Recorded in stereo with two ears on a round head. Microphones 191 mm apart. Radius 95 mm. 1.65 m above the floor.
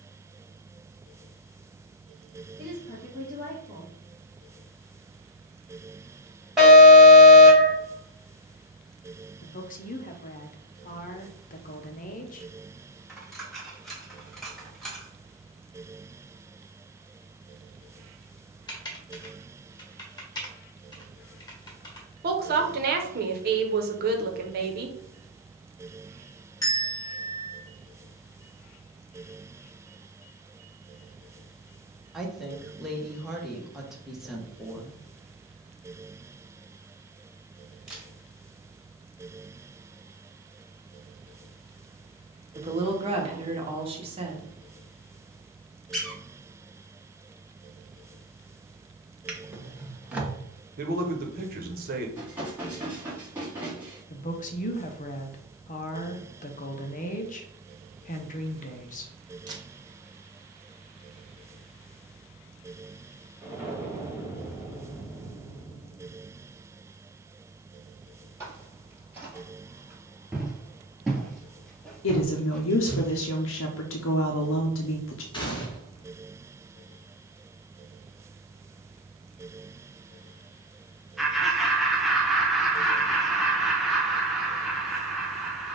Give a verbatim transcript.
It is perfectly delightful. The books you have read are The Golden Age, Folks often ask me if Abe was a good-looking baby. I think Lady Hardy ought to be sent for. But the little grub had heard all she said. They will look at the pictures and say... The books you have read are The Golden Age and Dream Days. It is of no use for this young shepherd to go out alone to meet the...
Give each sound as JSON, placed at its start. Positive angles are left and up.
{"t": 2.6, "sound": "a woman speaking", "side_deg": 5, "distance_m": 1.7}
{"t": 6.6, "sound": "an alarm", "side_deg": -5, "distance_m": 2.5}
{"t": 9.4, "sound": "a woman speaking", "side_deg": 40, "distance_m": 0.8}
{"t": 13.1, "sound": "a dropped coin", "side_deg": 0, "distance_m": 1.4}
{"t": 18.7, "sound": "typing on a keyboard", "side_deg": 20, "distance_m": 1.4}
{"t": 22.2, "sound": "a woman speaking", "side_deg": -45, "distance_m": 1.0}
{"t": 26.6, "sound": "a bell", "side_deg": 15, "distance_m": 1.9}
{"t": 32.1, "sound": "a woman speaking", "side_deg": 0, "distance_m": 1.1}
{"t": 37.9, "sound": "a camera shutter", "side_deg": 0, "distance_m": 2.0}
{"t": 42.5, "sound": "a woman speaking", "side_deg": -25, "distance_m": 1.3}
{"t": 45.9, "sound": "a squeak", "side_deg": 0, "distance_m": 1.5}
{"t": 49.3, "sound": "a drawer", "side_deg": -5, "distance_m": 1.1}
{"t": 50.8, "sound": "a man speaking", "side_deg": -45, "distance_m": 1.1}
{"t": 52.2, "sound": "dishes clattering", "side_deg": -10, "distance_m": 2.5}
{"t": 54.1, "sound": "a woman speaking", "side_deg": 35, "distance_m": 0.8}
{"t": 59.5, "sound": "a camera shutter", "side_deg": -20, "distance_m": 1.2}
{"t": 63.4, "sound": "an explosion", "side_deg": -10, "distance_m": 2.5}
{"t": 68.4, "sound": "footsteps", "side_deg": -10, "distance_m": 1.9}
{"t": 72.0, "sound": "a woman speaking", "side_deg": 65, "distance_m": 0.7}
{"t": 75.3, "sound": "a gunshot", "side_deg": 25, "distance_m": 1.2}
{"t": 81.2, "sound": "laughter", "side_deg": 0, "distance_m": 0.5}